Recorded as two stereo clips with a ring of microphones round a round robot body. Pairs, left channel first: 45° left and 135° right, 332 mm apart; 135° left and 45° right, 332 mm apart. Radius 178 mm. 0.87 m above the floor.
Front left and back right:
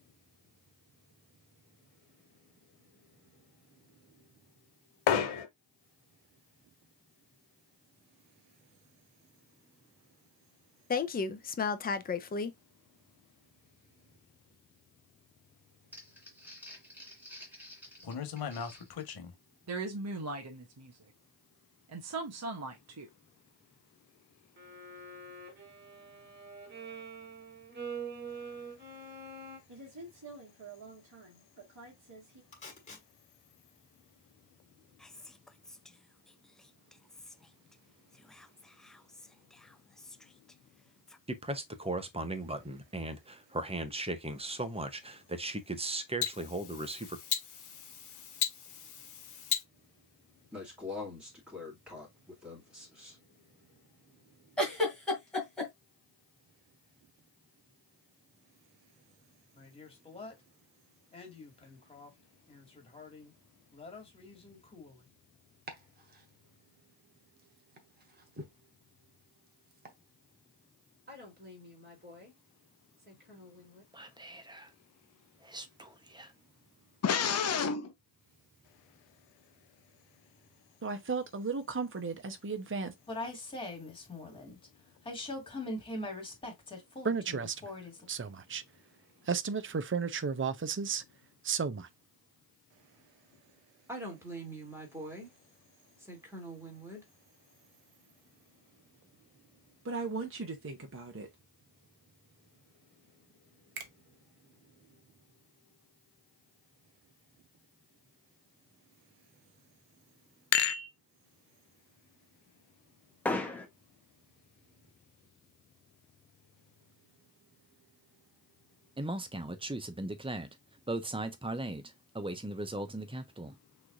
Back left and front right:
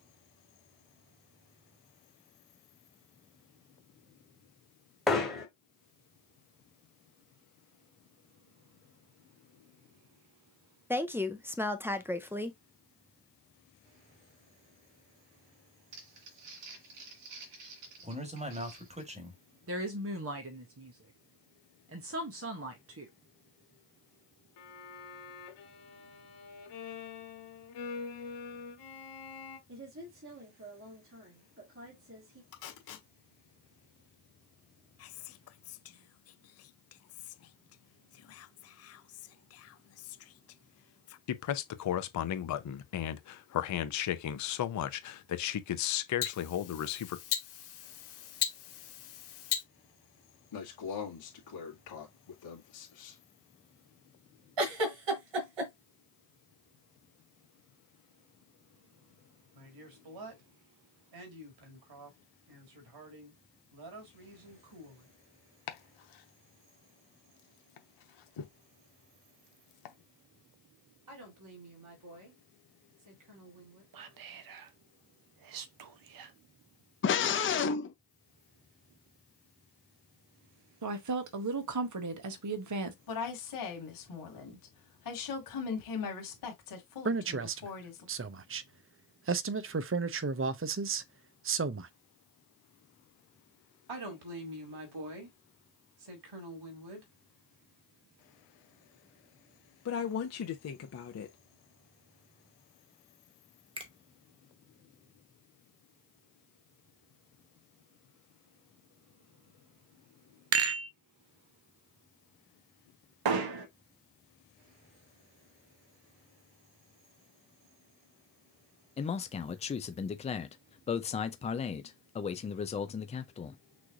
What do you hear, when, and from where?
5.1 s hammering: 45° left, 1.3 m
10.9 s a woman speaking: 30° left, 0.7 m
15.9 s crumpling: 50° right, 2.5 m
18.0 s a man speaking: 25° left, 1.3 m
19.7 s a woman speaking: 95° right, 0.9 m
24.6 s a violin: 165° left, 1.3 m
29.7 s a woman speaking: 95° right, 1.9 m
32.5 s tape being pulled: 115° left, 2 m
35.0 s whispering: 135° left, 0.6 m
41.3 s a man speaking: 155° left, 0.8 m
46.2 s ticking: 85° left, 1.8 m
50.5 s a man speaking: 140° left, 1.9 m
54.6 s a giggle: 45° right, 2.5 m
59.5 s a man speaking: 30° right, 1.9 m
65.7 s chopping: 160° left, 0.8 m
71.1 s a woman speaking: 75° right, 3 m
73.9 s whispering: 60° right, 0.8 m
77.0 s a scream: 85° left, 1.1 m
80.8 s a woman speaking: 80° right, 0.9 m
83.1 s a woman speaking: 120° left, 2.5 m
87.0 s a man speaking: 90° right, 0.6 m
93.9 s a woman speaking: 50° right, 2 m
99.8 s a woman speaking: 175° left, 0.8 m
103.8 s a finger snap: 120° right, 1.1 m
110.5 s a rattle: straight ahead, 0.6 m
113.2 s hammering: 40° right, 0.9 m
119.0 s a man speaking: 175° left, 0.5 m